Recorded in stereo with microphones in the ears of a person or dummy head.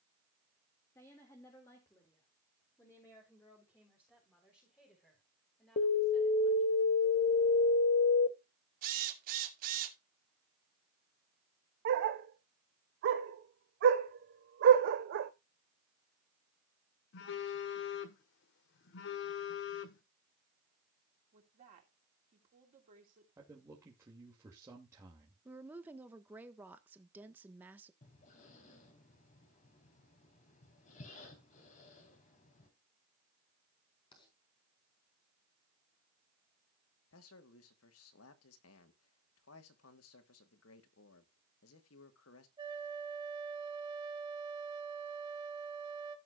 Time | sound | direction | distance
0.9 | a woman speaking | 20° left (ahead or behind) | 2 m
5.8 | an alarm | 60° left (ahead or behind) | 1.2 m
8.8 | a drill | 50° right (ahead or behind) | 2.5 m
11.8 | a dog barking | 50° right (ahead or behind) | 1.2 m
17.1 | a phone buzzing | 65° left (ahead or behind) | 1.4 m
21.3 | a woman speaking | 40° right (ahead or behind) | 3 m
23.4 | a man speaking | 15° right (ahead or behind) | 2.5 m
25.4 | a woman speaking | 10° right (ahead or behind) | 1.3 m
28.0 | breathing | 45° left (ahead or behind) | 3.5 m
34.1 | writing | 30° left (ahead or behind) | 4.5 m
37.1 | a man speaking | 75° left (ahead or behind) | 1.5 m
42.6 | a flute | 30° right (ahead or behind) | 2.5 m